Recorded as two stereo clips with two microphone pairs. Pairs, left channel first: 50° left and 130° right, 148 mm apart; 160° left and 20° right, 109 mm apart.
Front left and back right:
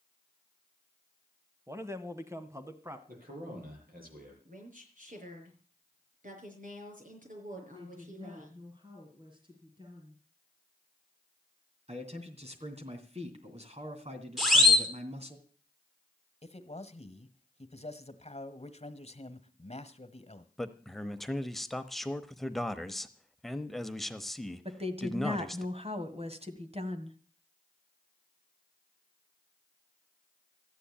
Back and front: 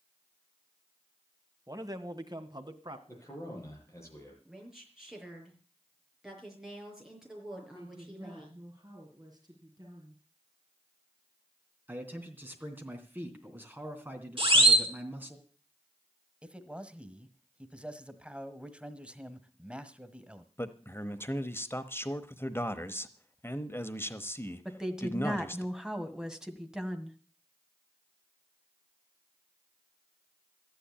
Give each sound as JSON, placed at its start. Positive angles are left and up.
{"t": 1.7, "sound": "a man speaking", "azimuth_deg": -65, "distance_m": 1.4}
{"t": 3.1, "sound": "a man speaking", "azimuth_deg": -135, "distance_m": 8.0}
{"t": 4.5, "sound": "a woman speaking", "azimuth_deg": -105, "distance_m": 6.0}
{"t": 7.6, "sound": "a woman speaking", "azimuth_deg": -75, "distance_m": 5.5}
{"t": 11.9, "sound": "a man speaking", "azimuth_deg": -90, "distance_m": 3.0}
{"t": 14.4, "sound": "a siren", "azimuth_deg": -40, "distance_m": 3.0}
{"t": 16.4, "sound": "a man speaking", "azimuth_deg": 55, "distance_m": 1.3}
{"t": 20.6, "sound": "a man speaking", "azimuth_deg": 135, "distance_m": 0.9}
{"t": 24.6, "sound": "a woman speaking", "azimuth_deg": -105, "distance_m": 1.9}